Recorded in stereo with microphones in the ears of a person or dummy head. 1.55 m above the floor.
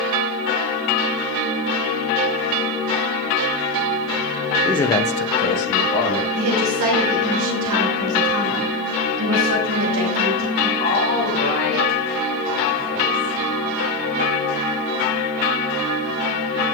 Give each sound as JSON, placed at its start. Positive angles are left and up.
{"t": 4.7, "sound": "a man speaking", "side_deg": 0, "distance_m": 0.5}
{"t": 6.3, "sound": "a woman speaking", "side_deg": -70, "distance_m": 1.3}
{"t": 10.8, "sound": "a woman speaking", "side_deg": 70, "distance_m": 3.0}